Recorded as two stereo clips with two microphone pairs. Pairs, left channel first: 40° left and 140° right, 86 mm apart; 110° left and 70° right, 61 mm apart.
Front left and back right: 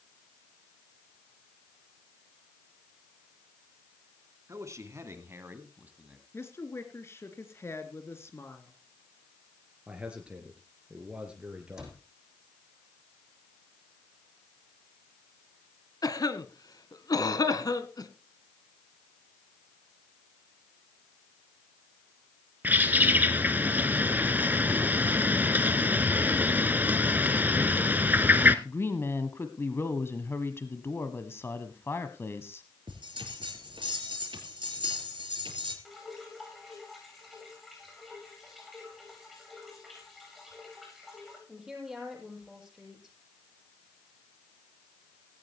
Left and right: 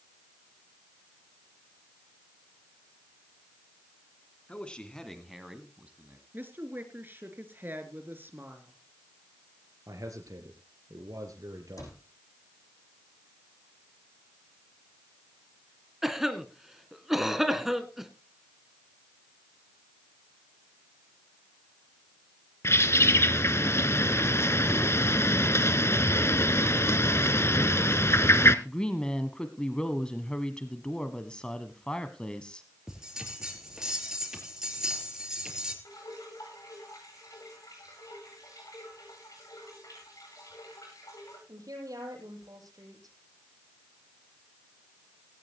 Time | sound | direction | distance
4.5 | a man speaking | 175° left | 2.5 m
6.3 | a woman speaking | 20° right | 3 m
9.9 | a man speaking | 65° right | 2.5 m
11.8 | a cupboard door | 135° left | 6 m
16.0 | a cough | 15° left | 1.7 m
22.6 | a bird | 150° left | 1.0 m
28.6 | a woman speaking | 50° left | 1.2 m
32.9 | a bell | 150° right | 4 m
35.9 | dripping | 125° left | 8.5 m
41.5 | a woman speaking | 55° right | 7.5 m